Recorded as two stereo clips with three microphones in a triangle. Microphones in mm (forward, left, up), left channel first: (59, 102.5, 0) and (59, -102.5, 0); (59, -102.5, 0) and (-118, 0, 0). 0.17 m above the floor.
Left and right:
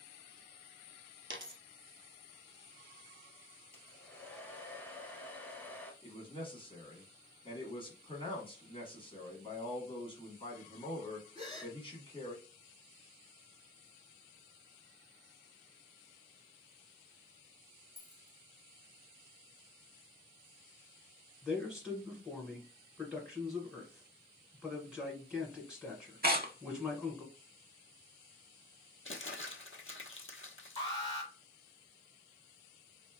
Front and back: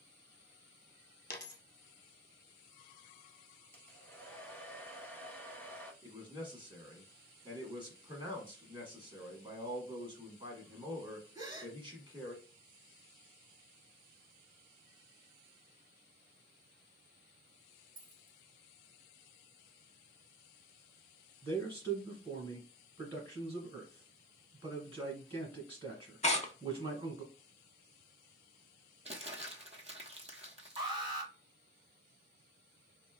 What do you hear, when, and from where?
1.3 s a dropped coin: 65° right, 0.6 m
3.7 s a hair dryer: 30° left, 0.6 m
6.0 s a man speaking: 115° left, 1.2 m
11.3 s a gasp: 140° right, 0.8 m
18.0 s a dropped coin: 135° left, 0.9 m
21.4 s a man speaking: 175° right, 1.3 m
26.2 s tearing paper: 75° right, 0.5 m
29.1 s crumpling: 95° left, 0.9 m
30.8 s an alarm: 135° left, 1.8 m